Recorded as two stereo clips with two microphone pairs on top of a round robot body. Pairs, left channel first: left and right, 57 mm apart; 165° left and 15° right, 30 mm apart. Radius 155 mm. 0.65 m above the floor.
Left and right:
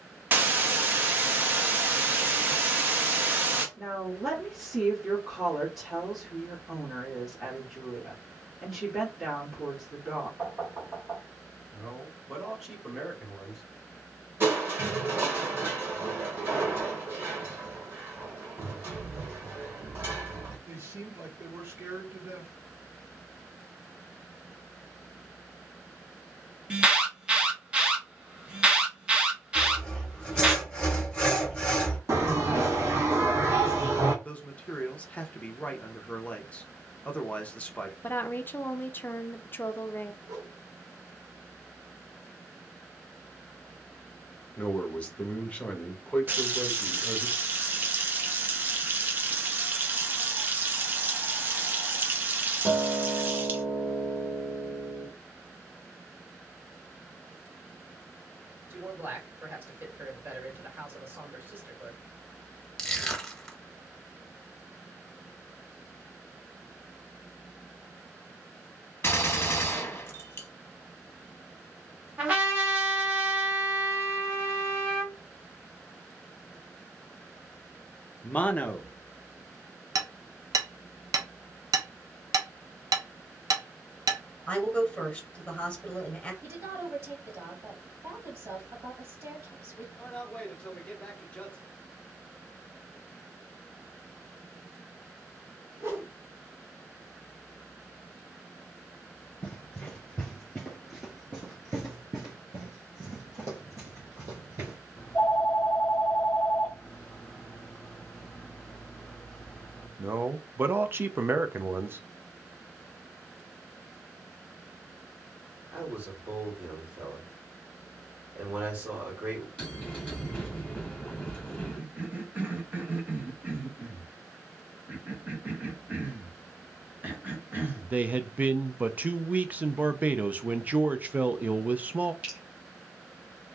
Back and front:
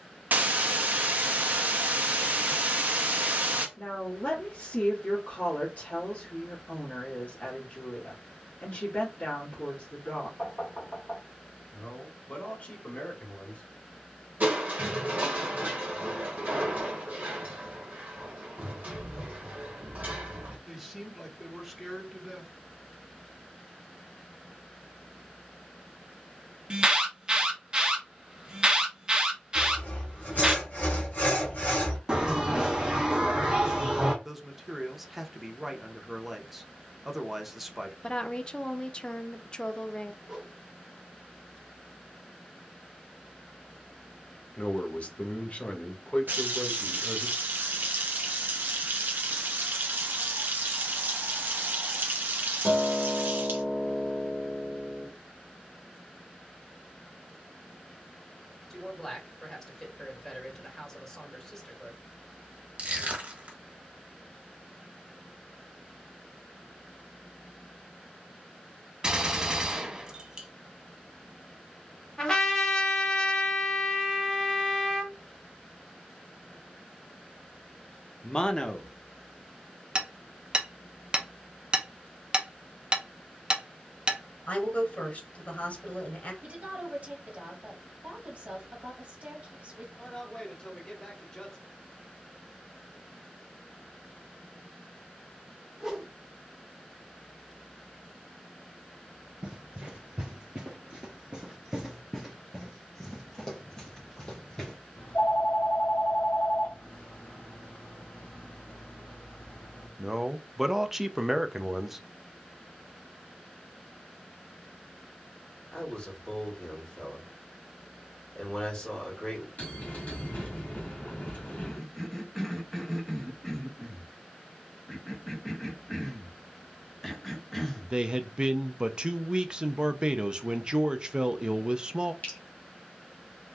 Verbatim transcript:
Now let me see if your collar tells who your owner is, added Julia, and she bent down towards the dog. No, but all cheap American ones. They seemed like they were scared to death. Those materials have to be right under her legs. Otherwise the spider... But Aunt Rachel only turned the betrothal ring. Nowhere was the moon shining quite so brightly as it... She wore black, perhaps to fit her better into the house of a somber sister clerk. Mono. I will go first to the hospital and act. He did not overtake the dog, but found himself above a staircase with... Why not wait until we get back to Judson? No, but all cheap American ones. I was a bold young fella, and when I saw a great... They had been but two weeks in Barbados when George fell ill with small...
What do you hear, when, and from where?
0.3 s a hiss: 40° right, 0.7 m
3.8 s a woman speaking: straight behind, 1.6 m
10.4 s knocking: 140° right, 1.9 m
11.7 s a man speaking: straight behind, 2.0 m
14.4 s crushing: 45° right, 1.1 m
20.7 s a man speaking: 110° right, 1.5 m
26.7 s an alarm: 60° right, 1.0 m
29.6 s sawing: 160° left, 1.7 m
32.1 s a bell: 85° right, 1.3 m
34.2 s a man speaking: 80° left, 0.8 m
38.0 s a woman speaking: 125° left, 0.6 m
40.2 s a whoosh: 85° right, 0.7 m
44.6 s a man speaking: 150° left, 1.0 m
46.3 s a running tap: 35° right, 0.5 m
52.6 s a guitar: 135° right, 1.7 m
58.7 s a man speaking: 130° right, 1.9 m
62.8 s crushing: 10° left, 1.2 m
69.0 s a gunshot: 50° left, 1.0 m
72.2 s a trumpet: 150° right, 1.5 m
78.2 s a man speaking: 135° left, 0.7 m
80.0 s hammering: 80° right, 0.6 m
84.5 s a woman speaking: 155° left, 2 m
86.4 s a woman speaking: 60° right, 1.7 m
90.0 s a man speaking: 135° left, 1.2 m
95.8 s a whoosh: 95° right, 1.5 m
99.4 s running footsteps: 25° left, 1.3 m; by 104.8 s 130° right, 1.8 m
105.0 s a phone ringing: 160° left, 1.6 m
110.0 s a man speaking: 110° right, 0.6 m
115.7 s a man speaking: 150° right, 2 m
119.6 s a bell: 160° left, 2 m
121.6 s a cough: 130° right, 0.9 m
127.9 s a man speaking: 75° right, 0.5 m
132.2 s dripping: 160° right, 0.5 m